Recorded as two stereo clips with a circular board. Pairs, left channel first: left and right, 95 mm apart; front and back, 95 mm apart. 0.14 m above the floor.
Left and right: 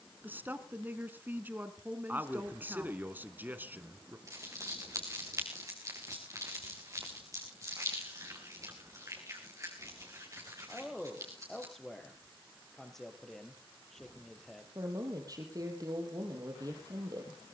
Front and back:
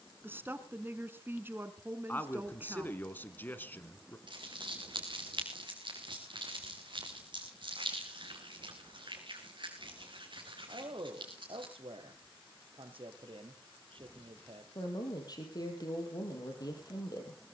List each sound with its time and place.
0.2 s a woman speaking: 140° right, 1.5 m
2.1 s a man speaking: 45° right, 1.2 m
4.3 s crumpling: 145° right, 3.5 m
10.7 s a man speaking: 175° left, 3 m
14.8 s a woman speaking: 45° right, 5 m